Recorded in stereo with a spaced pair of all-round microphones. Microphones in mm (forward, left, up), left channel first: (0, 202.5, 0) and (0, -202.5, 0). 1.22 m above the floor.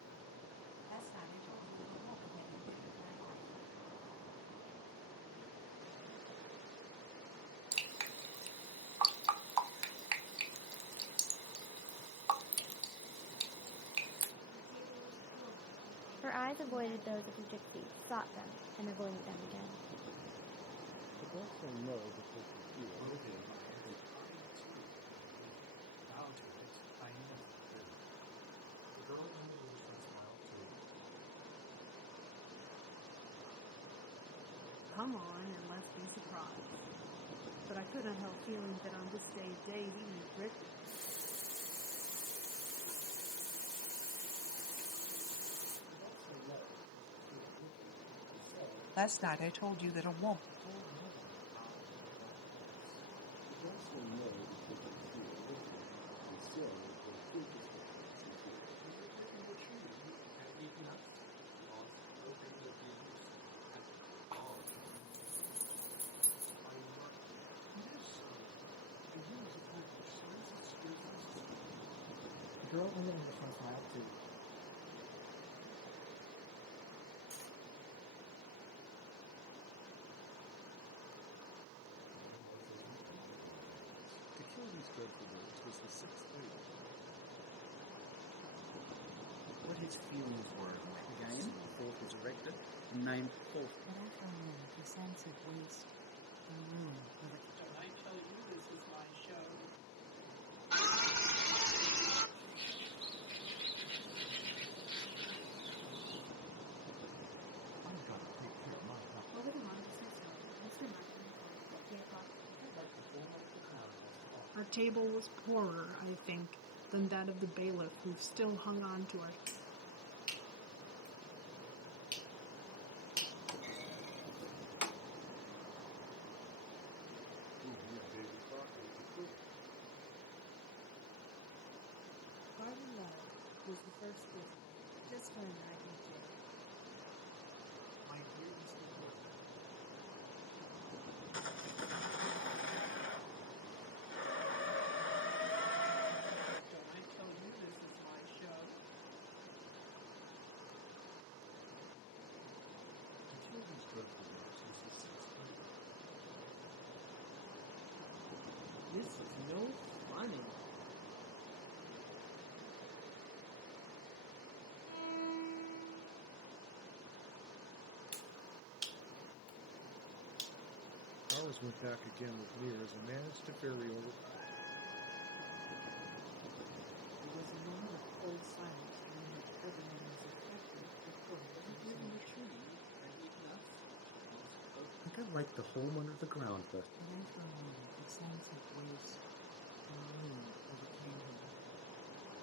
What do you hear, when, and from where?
0.9 s a woman speaking: 60° right (ahead or behind), 6 m
7.7 s dripping: 65° right (ahead or behind), 0.7 m
14.5 s a woman speaking: 60° right (ahead or behind), 6.5 m
16.2 s a woman speaking: 5° left (ahead or behind), 0.6 m
21.2 s a man speaking: centre (ahead or behind), 0.5 m
23.0 s a man speaking: 80° right, 2.5 m
29.0 s a man speaking: 55° right (ahead or behind), 5.5 m
34.9 s a woman speaking: 5° right (ahead or behind), 0.7 m
40.6 s a running tap: 20° left (ahead or behind), 3 m
45.9 s a man speaking: 70° right (ahead or behind), 6.5 m
49.0 s a woman speaking: 85° left, 0.6 m
50.5 s a man speaking: 75° left (ahead or behind), 1.5 m
53.5 s a man speaking: 55° left (ahead or behind), 2.5 m
58.8 s a man speaking: 80° right, 7.5 m
64.3 s a zipper: 15° right (ahead or behind), 1.9 m
66.6 s a man speaking: 60° right (ahead or behind), 7 m
72.6 s a man speaking: 65° left (ahead or behind), 1.0 m
77.3 s cutlery clinking: 50° right (ahead or behind), 4.5 m
82.1 s a man speaking: 80° right, 5.5 m
84.4 s a man speaking: 25° left (ahead or behind), 0.7 m
89.7 s a man speaking: 65° right (ahead or behind), 1.6 m
91.1 s a man speaking: 30° left (ahead or behind), 0.9 m
93.8 s a woman speaking: 65° right (ahead or behind), 0.6 m
97.6 s a woman speaking: 80° right, 3.5 m
100.7 s a scream: 60° right (ahead or behind), 6.5 m
102.3 s a bird: 10° right (ahead or behind), 3 m
107.8 s a man speaking: 60° right (ahead or behind), 0.7 m
109.3 s a woman speaking: 45° right (ahead or behind), 3 m
112.5 s a man speaking: 60° right (ahead or behind), 3.5 m
114.5 s a woman speaking: 40° right (ahead or behind), 0.7 m
119.5 s a finger snap: 20° right (ahead or behind), 3 m
123.5 s a clunk: 45° left (ahead or behind), 1.6 m
127.6 s a man speaking: 20° right (ahead or behind), 3.5 m
132.6 s a woman speaking: 20° left (ahead or behind), 1.2 m
138.0 s a man speaking: 55° right (ahead or behind), 6.5 m
141.3 s sawing: 30° left (ahead or behind), 0.8 m
146.7 s a woman speaking: 70° left (ahead or behind), 2 m
153.3 s a man speaking: 30° right (ahead or behind), 4.5 m
158.9 s a woman speaking: 50° right (ahead or behind), 0.9 m
164.9 s a violin: 80° right, 4 m
168.1 s a finger snap: 80° right, 2.0 m
171.3 s a man speaking: 25° right (ahead or behind), 0.6 m
174.2 s a trumpet: 10° left (ahead or behind), 1.5 m
177.2 s a woman speaking: 40° right (ahead or behind), 3.5 m
181.5 s a man speaking: 30° left (ahead or behind), 2.5 m
185.1 s a man speaking: 30° left (ahead or behind), 0.9 m
187.0 s a woman speaking: 50° left (ahead or behind), 0.9 m